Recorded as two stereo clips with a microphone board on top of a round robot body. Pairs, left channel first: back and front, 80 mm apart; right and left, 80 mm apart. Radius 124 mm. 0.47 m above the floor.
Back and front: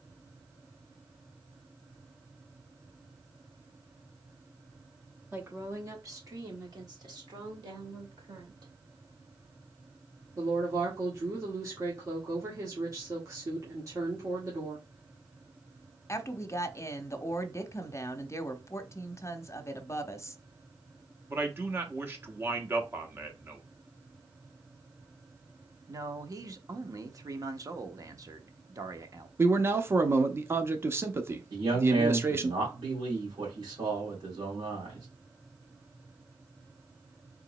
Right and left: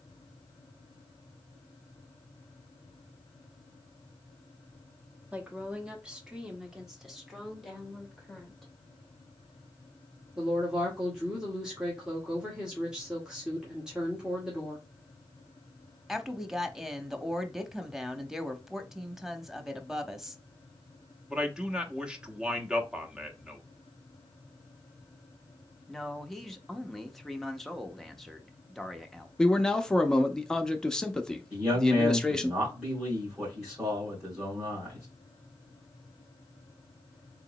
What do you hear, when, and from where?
5.3 s a woman speaking: 30° left, 1.3 m; by 8.7 s straight ahead, 2.5 m
10.4 s a woman speaking: 15° left, 1.6 m
16.1 s a woman speaking: 175° left, 0.9 m
21.3 s a man speaking: 20° left, 1.1 m
25.9 s a man speaking: 5° right, 0.9 m
29.4 s a man speaking: 15° right, 0.7 m
31.5 s a man speaking: 10° left, 2.5 m